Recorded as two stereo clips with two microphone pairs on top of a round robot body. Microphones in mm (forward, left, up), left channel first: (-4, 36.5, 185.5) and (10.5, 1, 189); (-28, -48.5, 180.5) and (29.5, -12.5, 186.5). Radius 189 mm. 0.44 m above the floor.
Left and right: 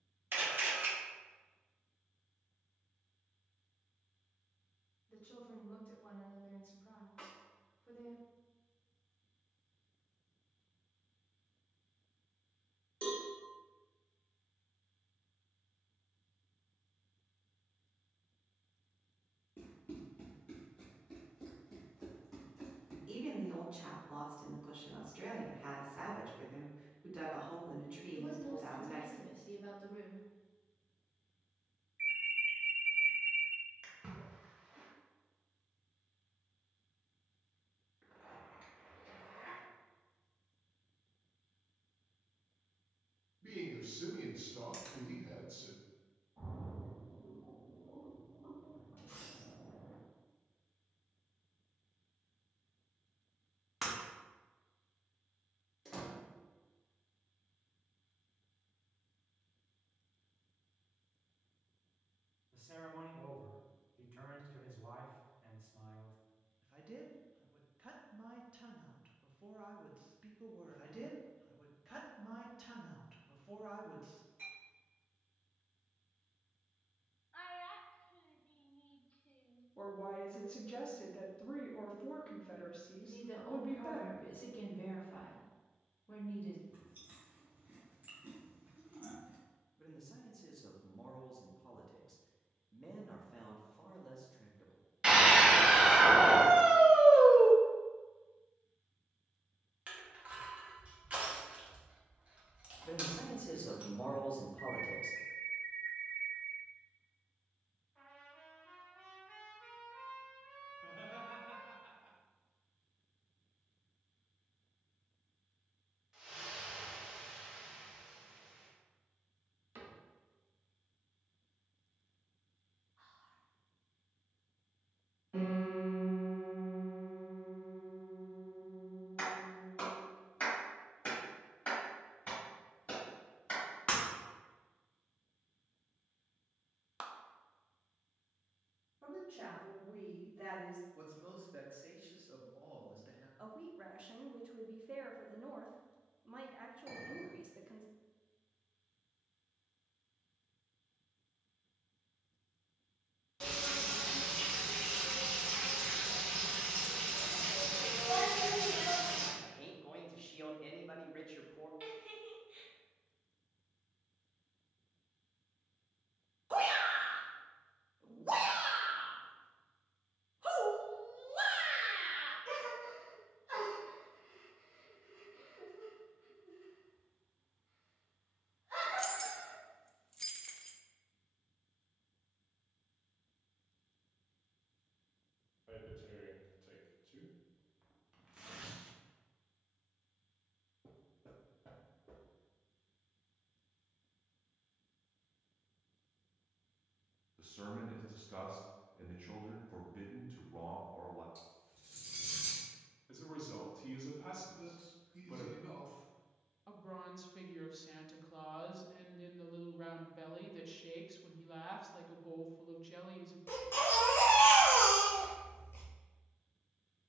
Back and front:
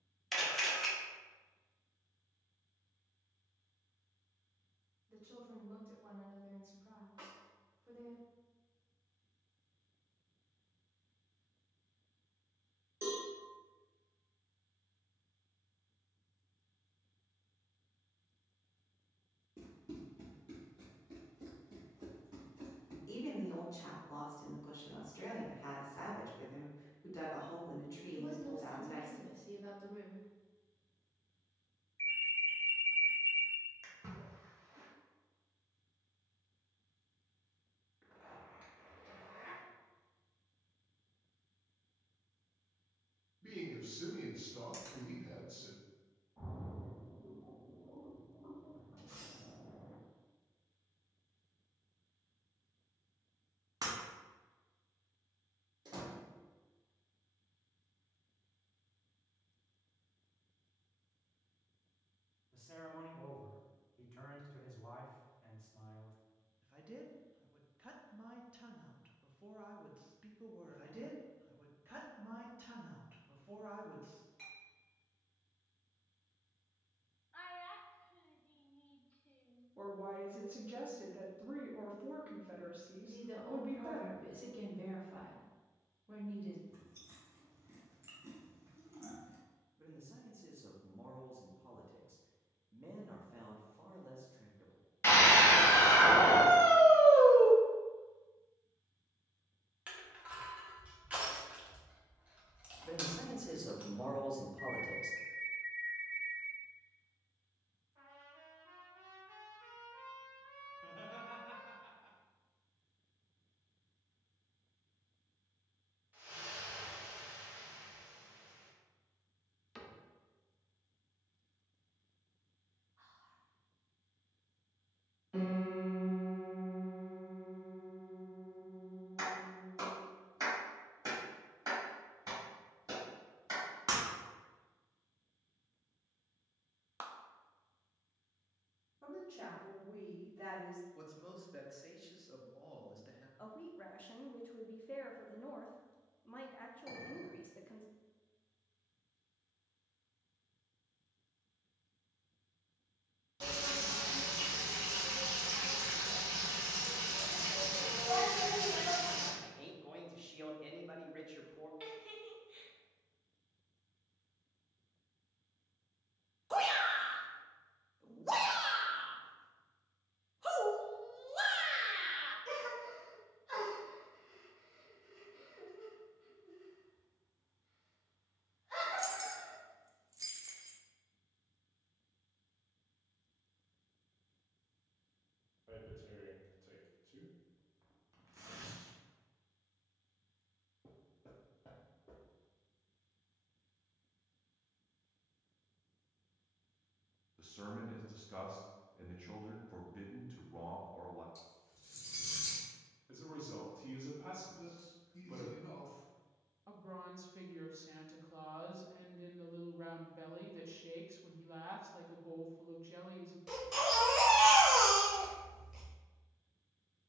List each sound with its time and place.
0.3 s a camera shutter: 65° right, 1.1 m
5.1 s a woman speaking: 90° left, 1.2 m
7.2 s a snare drum: 40° left, 1.7 m
13.0 s a cowbell: 70° left, 1.4 m
19.6 s running footsteps: 80° left, 0.6 m; by 23.0 s 25° left, 2.0 m
23.1 s a woman speaking: 120° right, 1.6 m
28.1 s a woman speaking: 75° left, 1.4 m
32.0 s an alarm: 105° right, 1.3 m
33.8 s a splash: 5° right, 1.1 m
38.0 s a zipper: 35° right, 1.8 m
43.4 s a man speaking: 45° right, 1.4 m
44.7 s a finger snap: 50° left, 1.4 m
46.4 s a splash: 35° right, 1.8 m
49.0 s a dropped coin: 75° left, 0.7 m
53.8 s breaking glass: 25° left, 0.9 m
55.9 s a door slam: 30° left, 1.2 m
62.5 s a man speaking: 75° right, 1.7 m
66.6 s a woman speaking: 35° right, 0.7 m
70.7 s a woman speaking: 15° left, 1.3 m
74.4 s a clink: 65° right, 1.9 m
77.3 s a child speaking: 155° left, 0.5 m
79.8 s a woman speaking: 85° left, 0.8 m
83.0 s a woman speaking: 95° left, 1.2 m
86.7 s chewing: 20° right, 1.0 m
89.8 s a man speaking: 45° left, 0.8 m
95.0 s a scream: 125° right, 1.4 m
99.9 s crushing: 35° right, 1.2 m
102.8 s a man speaking: 115° left, 1.1 m
104.6 s an alarm: 100° left, 1.2 m
108.0 s a trumpet: 45° left, 1.8 m
110.8 s laughter: 50° right, 1.0 m
116.1 s a splash: 5° right, 1.4 m
119.8 s a cupboard door: 60° right, 0.7 m
123.0 s whispering: 20° left, 1.4 m
125.3 s a piano: 45° right, 1.3 m
129.2 s a clap: 65° left, 1.7 m
133.9 s breaking glass: 55° left, 0.8 m
137.0 s a clap: 10° right, 0.6 m
139.0 s a woman speaking: 25° right, 1.7 m
140.9 s a man speaking: 60° right, 1.0 m
143.4 s a woman speaking: 110° right, 0.8 m
146.9 s a clink: 55° right, 1.7 m
153.4 s frying: 35° left, 1.0 m
159.4 s a man speaking: 115° left, 0.8 m
161.8 s a giggle: 35° right, 0.9 m
166.5 s a shout: 60° right, 0.8 m
172.4 s a gasp: 60° right, 1.5 m
179.0 s keys jangling: 45° left, 0.6 m
185.7 s tearing paper: straight ahead, 1.0 m
190.8 s footsteps: 30° right, 0.6 m; by 192.2 s 95° right, 1.0 m
197.4 s a man speaking: 40° right, 0.8 m
201.3 s cutlery clinking: 100° right, 1.1 m
203.1 s a man speaking: 55° left, 1.0 m
204.6 s a man speaking: 130° right, 1.3 m
206.7 s a woman speaking: 35° left, 0.8 m
213.5 s a baby crying: 115° left, 0.8 m